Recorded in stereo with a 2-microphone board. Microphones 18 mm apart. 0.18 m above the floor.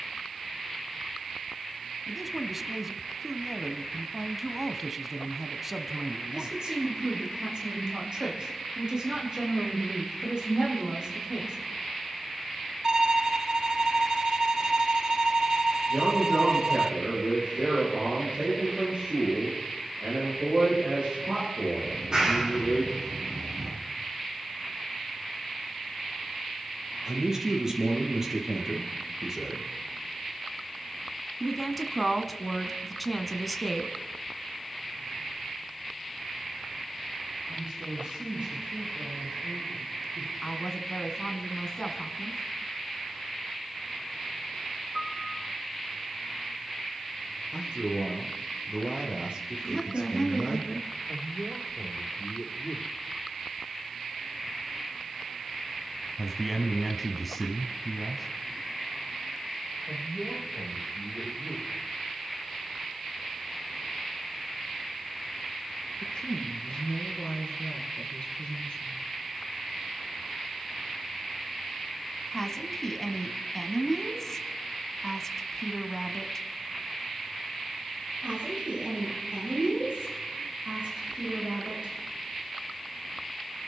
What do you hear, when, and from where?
2.1 s a man speaking: 15° right (ahead or behind), 1.1 m
6.3 s a woman speaking: 40° right (ahead or behind), 7 m
12.8 s a violin: 35° right (ahead or behind), 0.6 m
15.9 s a man speaking: 75° right (ahead or behind), 9.5 m
21.8 s a clap: 30° right (ahead or behind), 8 m
27.0 s a man speaking: 30° right (ahead or behind), 4.5 m
31.4 s a woman speaking: 5° left (ahead or behind), 1.6 m
37.5 s a woman speaking: 60° right (ahead or behind), 6.5 m
40.4 s a woman speaking: 30° left (ahead or behind), 2 m
44.9 s a piano: 70° right (ahead or behind), 5 m
47.5 s a man speaking: 65° right (ahead or behind), 3.5 m
49.6 s a woman speaking: 40° left (ahead or behind), 2.5 m
51.1 s a man speaking: 45° left (ahead or behind), 3.5 m
56.2 s a man speaking: centre (ahead or behind), 1.3 m
59.8 s a man speaking: 50° right (ahead or behind), 9 m
66.0 s a woman speaking: 60° left (ahead or behind), 3 m
72.3 s a woman speaking: 15° left (ahead or behind), 1.5 m
78.2 s a woman speaking: 70° right (ahead or behind), 9.5 m